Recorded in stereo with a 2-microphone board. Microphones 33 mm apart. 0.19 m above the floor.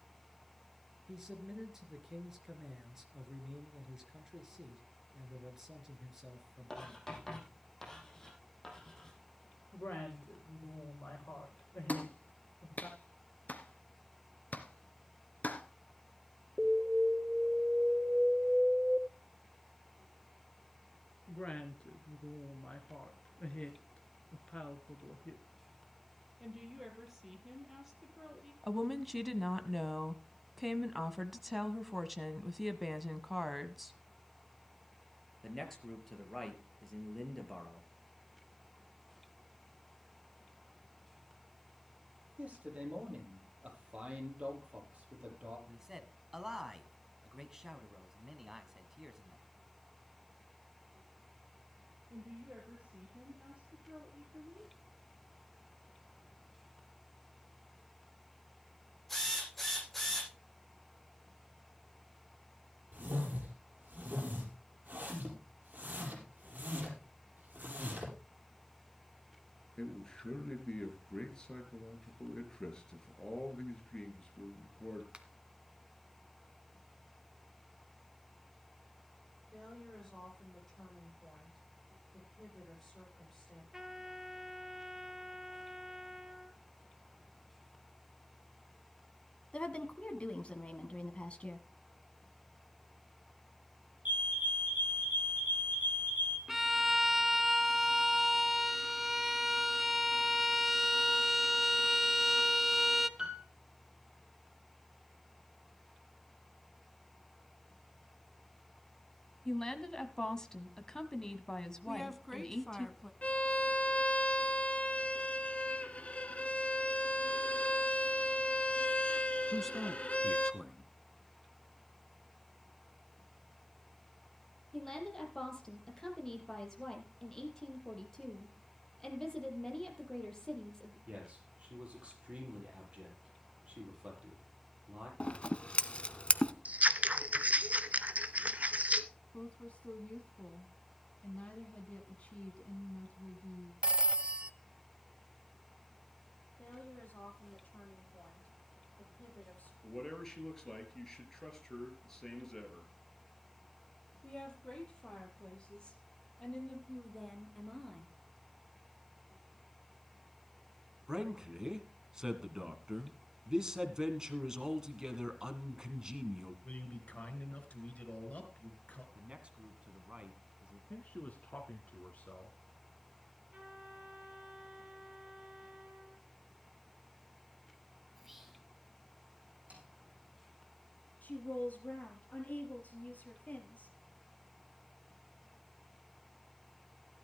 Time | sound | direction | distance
1.1 | a man speaking | 15° right (ahead or behind) | 3 m
6.7 | writing | 15° left (ahead or behind) | 5.5 m
9.7 | a woman speaking | 70° left (ahead or behind) | 8 m
11.9 | a clap | 55° left (ahead or behind) | 1.9 m
16.6 | an alarm | 10° right (ahead or behind) | 3 m
21.3 | a woman speaking | 30° left (ahead or behind) | 2.5 m
26.4 | a woman speaking | 10° right (ahead or behind) | 4 m
28.6 | a woman speaking | centre (ahead or behind) | 1.0 m
35.4 | a man speaking | 5° left (ahead or behind) | 4 m
42.4 | a man speaking | 40° right (ahead or behind) | 6 m
45.7 | a man speaking | 10° right (ahead or behind) | 1.4 m
52.1 | a woman speaking | 40° right (ahead or behind) | 4 m
59.1 | a drill | 5° left (ahead or behind) | 9.5 m
62.9 | a whoosh | 60° right (ahead or behind) | 5.5 m
69.8 | a man speaking | 20° left (ahead or behind) | 3.5 m
75.1 | a finger snap | 30° right (ahead or behind) | 1.8 m
79.5 | a woman speaking | 5° left (ahead or behind) | 8.5 m
83.7 | a trumpet | 15° right (ahead or behind) | 1.6 m
89.5 | a woman speaking | 35° left (ahead or behind) | 1.5 m
94.0 | a fire alarm | 55° right (ahead or behind) | 3.5 m
96.5 | a violin | 5° right (ahead or behind) | 0.7 m
103.2 | a piano | 25° right (ahead or behind) | 5.5 m
109.5 | a woman speaking | 20° left (ahead or behind) | 1.4 m
111.9 | a woman speaking | 5° left (ahead or behind) | 1.4 m
113.2 | a violin | 45° left (ahead or behind) | 0.9 m
119.5 | a man speaking | 5° left (ahead or behind) | 1.2 m
124.7 | a woman speaking | 15° left (ahead or behind) | 5 m
131.1 | a man speaking | 40° right (ahead or behind) | 6.5 m
135.2 | scissors | 35° left (ahead or behind) | 0.9 m
136.7 | scissors | 50° right (ahead or behind) | 0.7 m
139.3 | a woman speaking | 45° left (ahead or behind) | 1.6 m
143.8 | a phone ringing | 35° right (ahead or behind) | 0.7 m
146.6 | a woman speaking | 50° left (ahead or behind) | 6.5 m
149.8 | a man speaking | 15° left (ahead or behind) | 4 m
154.2 | a woman speaking | 25° left (ahead or behind) | 4.5 m
156.9 | a woman speaking | 5° left (ahead or behind) | 2.5 m
161.1 | a man speaking | 20° right (ahead or behind) | 2 m
166.6 | a man speaking | 45° left (ahead or behind) | 3 m
169.2 | a man speaking | 35° right (ahead or behind) | 1.9 m
170.9 | a man speaking | 50° left (ahead or behind) | 1.7 m
173.5 | a trumpet | 45° right (ahead or behind) | 5.5 m
178.1 | whispering | 5° right (ahead or behind) | 3.5 m
179.7 | a snare drum | 50° right (ahead or behind) | 5.5 m
181.2 | a woman speaking | 50° left (ahead or behind) | 5.5 m